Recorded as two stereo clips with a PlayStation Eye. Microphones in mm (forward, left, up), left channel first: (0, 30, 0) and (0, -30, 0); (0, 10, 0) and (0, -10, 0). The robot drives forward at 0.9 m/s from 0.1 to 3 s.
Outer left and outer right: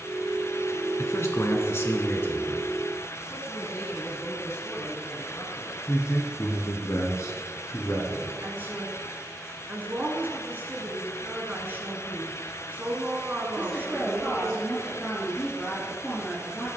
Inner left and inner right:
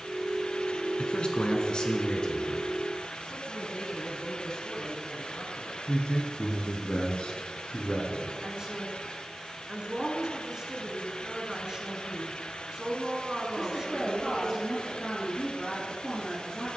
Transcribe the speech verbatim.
At first glance, they seem irritating. Do you think we have advanced too rapidly? This is Shirley Hawes from Norfolk Valley Beaver out at the corner of Kazaki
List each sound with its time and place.
1.0 s a man speaking: 50° left (ahead or behind), 1.7 m; by 2.7 s 35° left (ahead or behind), 2 m
3.3 s a man speaking: 30° left (ahead or behind), 1.8 m
5.9 s a man speaking: 55° left (ahead or behind), 2 m
8.4 s a woman speaking: 35° right (ahead or behind), 2.0 m
13.6 s a woman speaking: 10° left (ahead or behind), 4 m